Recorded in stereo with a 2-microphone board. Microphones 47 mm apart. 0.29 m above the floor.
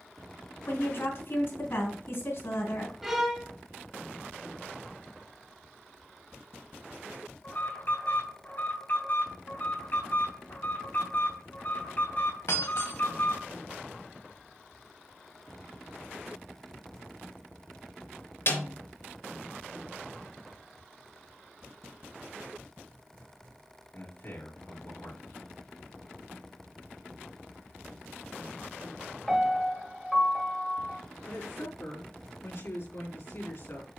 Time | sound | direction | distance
0.7 | a woman speaking | 65° left (ahead or behind) | 3 m
3.0 | a violin | 5° right (ahead or behind) | 2.0 m
7.4 | an alarm | 50° left (ahead or behind) | 3 m
12.5 | breaking glass | 75° left (ahead or behind) | 2 m
18.5 | a snare drum | 60° left (ahead or behind) | 3.5 m
23.9 | a man speaking | 60° left (ahead or behind) | 3.5 m
29.3 | a piano | centre (ahead or behind) | 1.5 m
31.3 | a woman speaking | 70° left (ahead or behind) | 3.5 m